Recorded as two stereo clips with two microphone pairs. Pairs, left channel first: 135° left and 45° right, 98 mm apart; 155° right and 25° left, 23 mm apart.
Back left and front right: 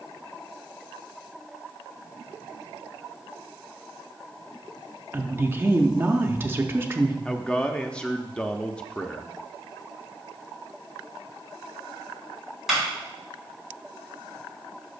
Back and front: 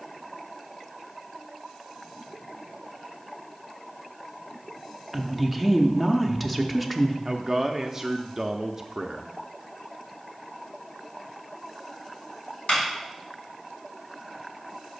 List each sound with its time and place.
5.1 s a woman speaking: 80° right, 0.7 m
7.2 s a man speaking: 70° left, 0.6 m
12.7 s a clap: 130° right, 4 m